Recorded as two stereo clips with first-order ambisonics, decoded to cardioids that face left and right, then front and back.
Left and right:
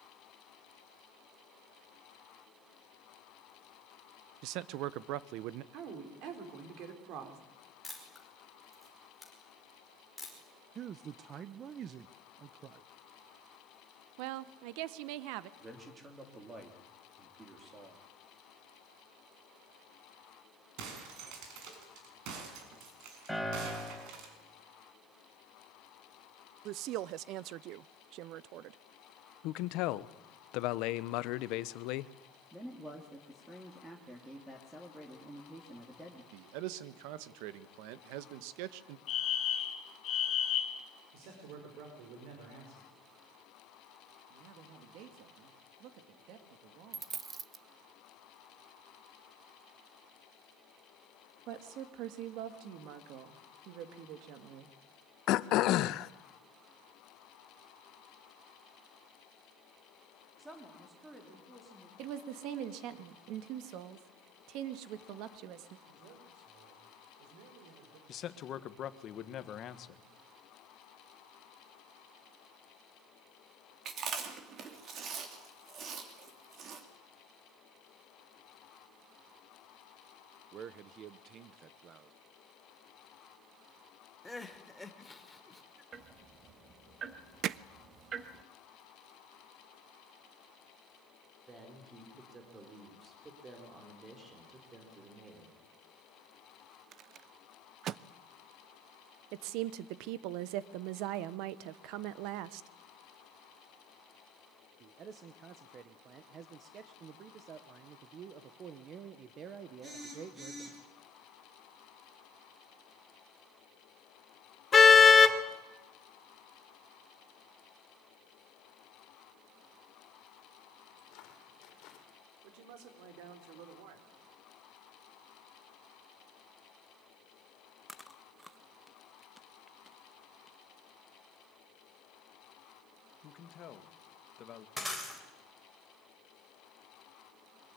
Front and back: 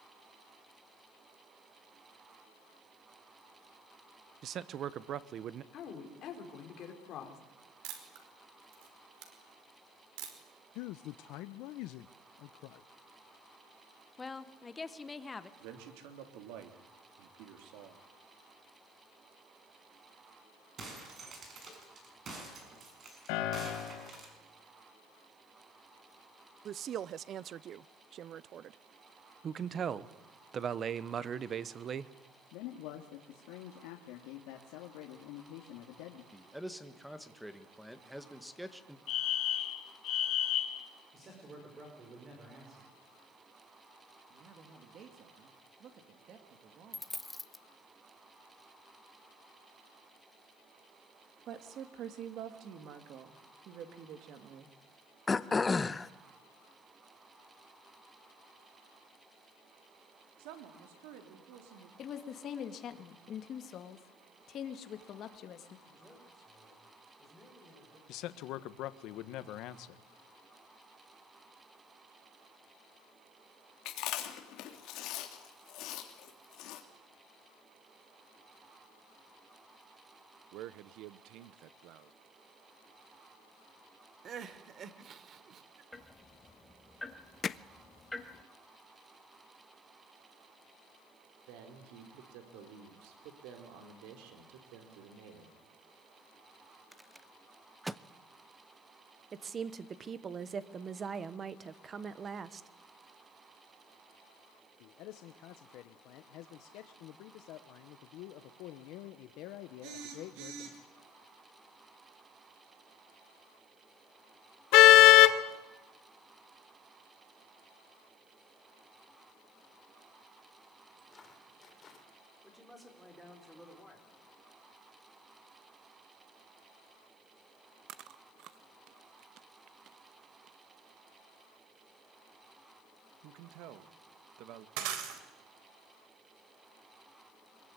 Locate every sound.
4.4 s a man speaking: 125° right, 0.8 m
5.7 s a woman speaking: 50° right, 4 m
7.8 s a camera shutter: straight behind, 5 m
10.8 s a man speaking: 30° right, 0.6 m
14.2 s a woman speaking: 75° right, 1.0 m
15.6 s a man speaking: 165° right, 3.5 m
20.8 s breaking glass: 115° right, 6 m
23.3 s a piano: 5° right, 5 m
26.6 s a woman speaking: 125° right, 0.6 m
29.4 s a man speaking: 115° left, 0.9 m
32.5 s a man speaking: 5° right, 2.5 m
36.3 s a man speaking: 90° right, 1.4 m
39.1 s a fire alarm: 40° left, 2 m
41.1 s a man speaking: 110° right, 5.5 m
44.3 s a man speaking: 125° right, 2.5 m
46.9 s a dropped coin: 70° right, 0.9 m
51.5 s a woman speaking: 130° right, 2 m
55.3 s throat clearing: 75° left, 0.6 m
60.4 s a woman speaking: 175° right, 3.5 m
62.0 s a woman speaking: 55° right, 2 m
65.9 s a man speaking: 95° right, 5 m
68.1 s a man speaking: 35° left, 1.4 m
73.8 s chewing: 35° right, 3 m
80.5 s a man speaking: 145° right, 1.1 m
84.2 s crying: 165° left, 1.2 m
85.9 s ticking: 70° right, 1.3 m
87.4 s hammering: 60° right, 0.5 m
91.5 s a man speaking: 165° right, 3.5 m
96.9 s a rattle: 95° right, 0.6 m
99.3 s a woman speaking: 110° right, 1.0 m
104.8 s a man speaking: 30° right, 1.1 m
109.8 s a phone buzzing: 165° right, 6 m
114.7 s a car horn: 20° left, 2 m
120.9 s footsteps: 80° left, 3 m; by 122.1 s 60° left, 3 m
122.4 s a man speaking: 90° right, 4 m
127.9 s chewing: straight behind, 0.7 m
133.2 s a man speaking: 145° left, 1.4 m
134.8 s breaking glass: straight behind, 4 m